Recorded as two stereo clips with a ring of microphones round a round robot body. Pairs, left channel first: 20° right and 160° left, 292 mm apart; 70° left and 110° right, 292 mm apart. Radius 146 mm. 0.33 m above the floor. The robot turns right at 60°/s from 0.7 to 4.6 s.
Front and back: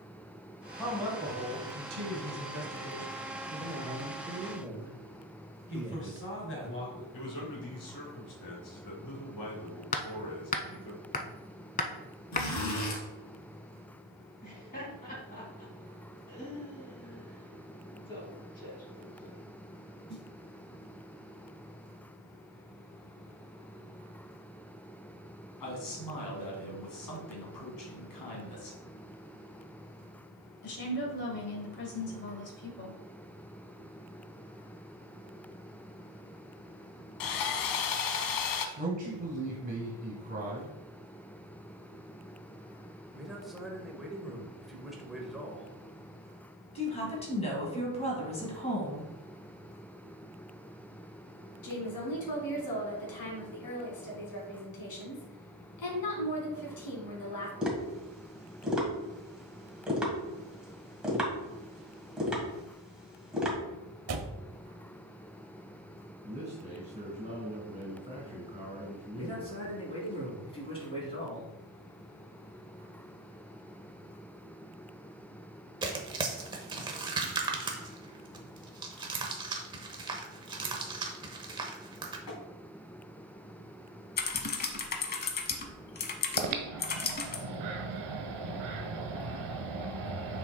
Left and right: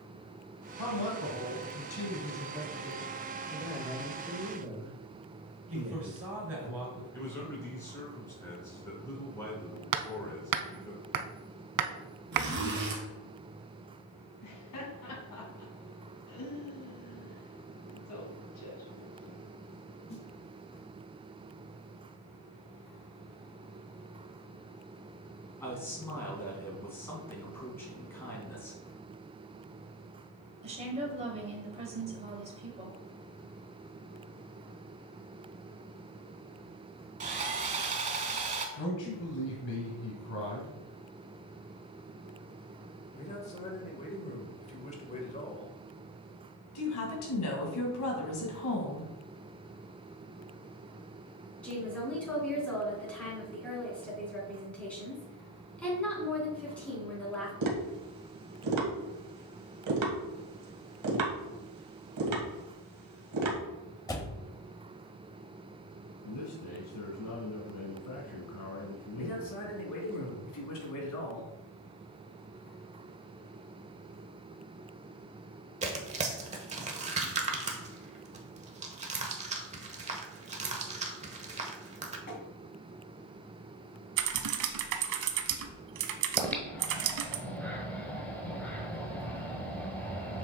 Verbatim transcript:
Tom Leventhal continued his investigation. He foresaw that while it was under these circumstances that little by little Torres developed. I smiled at him with something approaching kindness. Ashamed of loving in the presence of all these people. Don't you believe me? He cried. Wait outside in the waiting room if you wish to wait at all. Do you happen to know if your brother is at home? Jane was only twelve years old at the time of the earliest of these representations, and not more than fifteen when the last. In this stage, there's not enough manufacturing power in the community. Wait outside in the waiting room if you wish to wait at all.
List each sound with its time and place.
0.8 s a man speaking: 60° left, 2.5 m; by 3.1 s 160° right, 2.5 m
3.5 s a man speaking: 160° left, 1.2 m; by 6.7 s 135° right, 1.2 m
5.7 s a man speaking: 70° right, 3.5 m
7.1 s a man speaking: 15° right, 3 m
9.9 s hammering: 90° right, 0.7 m
12.3 s a zipper: 60° right, 2.5 m
14.4 s laughter: 40° left, 3.5 m
20.1 s a snare drum: 25° left, 1.4 m
25.6 s a man speaking: 15° right, 2.5 m
30.6 s a woman speaking: 55° right, 1.8 m
37.2 s sawing: 45° right, 0.7 m
38.8 s a man speaking: 100° left, 1.9 m
43.1 s a man speaking: 70° left, 1.2 m
46.8 s a woman speaking: 45° left, 2.5 m
51.6 s a woman speaking: 20° right, 3 m
57.6 s tapping: 115° right, 1.7 m
64.1 s a door slam: 145° left, 1.0 m
66.2 s a man speaking: 80° left, 2.5 m
69.1 s a man speaking: 50° left, 3 m
75.8 s tearing paper: 145° right, 1.0 m
82.3 s tapping: 10° left, 2.5 m
84.2 s typing on a keyboard: 85° right, 0.8 m
86.4 s breathing: 155° left, 1.2 m